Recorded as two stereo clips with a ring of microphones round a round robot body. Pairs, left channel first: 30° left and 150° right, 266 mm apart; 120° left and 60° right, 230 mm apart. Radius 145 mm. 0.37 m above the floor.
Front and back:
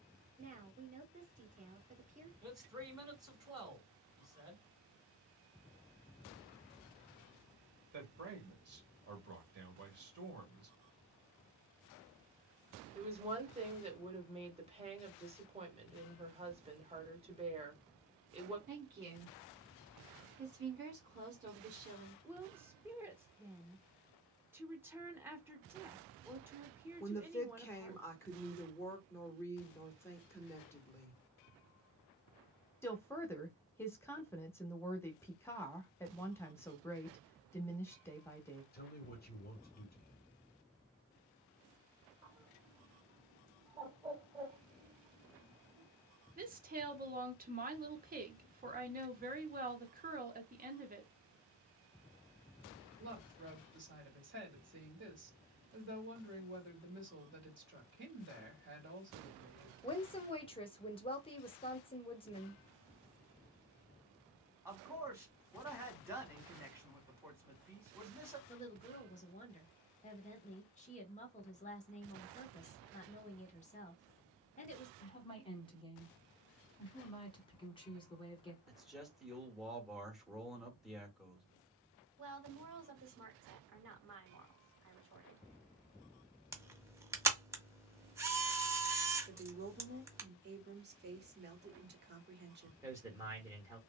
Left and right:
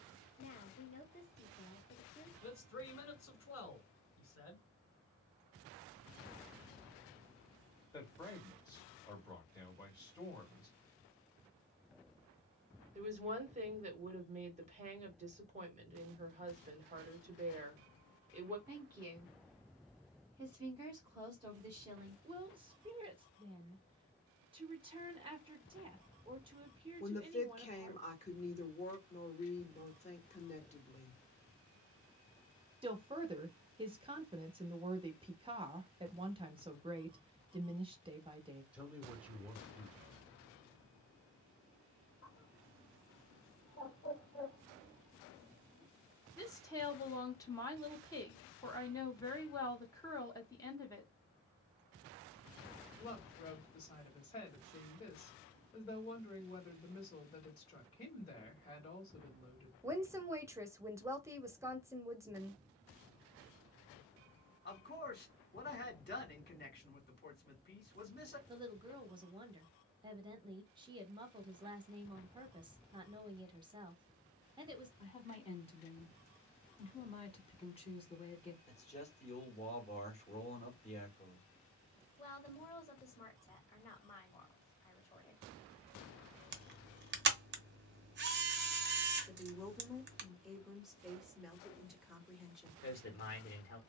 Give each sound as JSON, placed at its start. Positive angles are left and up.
{"t": 0.4, "sound": "a woman speaking", "azimuth_deg": 165, "distance_m": 1.6}
{"t": 2.4, "sound": "a man speaking", "azimuth_deg": 135, "distance_m": 1.9}
{"t": 7.9, "sound": "a man speaking", "azimuth_deg": -175, "distance_m": 1.6}
{"t": 12.9, "sound": "a woman speaking", "azimuth_deg": -95, "distance_m": 1.1}
{"t": 18.7, "sound": "a woman speaking", "azimuth_deg": -135, "distance_m": 1.6}
{"t": 22.2, "sound": "a woman speaking", "azimuth_deg": -80, "distance_m": 0.8}
{"t": 27.0, "sound": "a woman speaking", "azimuth_deg": 100, "distance_m": 1.1}
{"t": 32.8, "sound": "a woman speaking", "azimuth_deg": -40, "distance_m": 0.9}
{"t": 38.7, "sound": "a man speaking", "azimuth_deg": 20, "distance_m": 1.2}
{"t": 42.2, "sound": "a bird", "azimuth_deg": 145, "distance_m": 1.9}
{"t": 46.4, "sound": "a woman speaking", "azimuth_deg": -175, "distance_m": 1.1}
{"t": 53.0, "sound": "a woman speaking", "azimuth_deg": 175, "distance_m": 1.9}
{"t": 59.8, "sound": "a woman speaking", "azimuth_deg": 0, "distance_m": 0.8}
{"t": 64.7, "sound": "a man speaking", "azimuth_deg": 135, "distance_m": 2.0}
{"t": 68.5, "sound": "a woman speaking", "azimuth_deg": -5, "distance_m": 0.9}
{"t": 75.0, "sound": "a woman speaking", "azimuth_deg": 85, "distance_m": 1.5}
{"t": 78.7, "sound": "a man speaking", "azimuth_deg": 125, "distance_m": 1.4}
{"t": 82.2, "sound": "a woman speaking", "azimuth_deg": 180, "distance_m": 1.8}
{"t": 86.5, "sound": "a camera shutter", "azimuth_deg": -75, "distance_m": 0.7}
{"t": 89.3, "sound": "a woman speaking", "azimuth_deg": -145, "distance_m": 1.2}
{"t": 92.8, "sound": "a man speaking", "azimuth_deg": 135, "distance_m": 1.2}